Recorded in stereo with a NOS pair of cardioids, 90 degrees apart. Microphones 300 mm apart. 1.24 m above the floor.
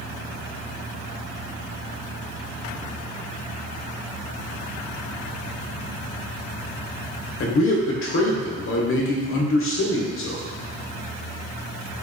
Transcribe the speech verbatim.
And we have betrayed them by making undercities of them.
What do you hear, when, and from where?
7.4 s a man speaking: 45° left, 0.7 m